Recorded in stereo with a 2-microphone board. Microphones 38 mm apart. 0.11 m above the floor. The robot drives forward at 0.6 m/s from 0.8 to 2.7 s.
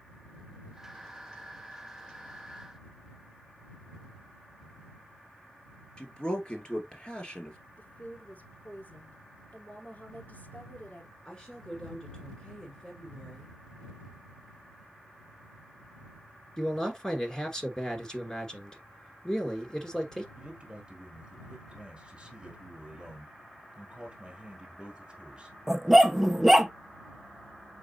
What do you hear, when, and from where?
6.0 s a man speaking: 25° left (ahead or behind), 1.8 m
7.8 s a woman speaking: 50° left (ahead or behind), 2.5 m
11.2 s a woman speaking: 15° left (ahead or behind), 1.7 m
16.6 s a man speaking: 15° left (ahead or behind), 1.5 m
20.4 s a man speaking: 15° right (ahead or behind), 1.9 m
25.7 s a dog barking: 10° right (ahead or behind), 0.6 m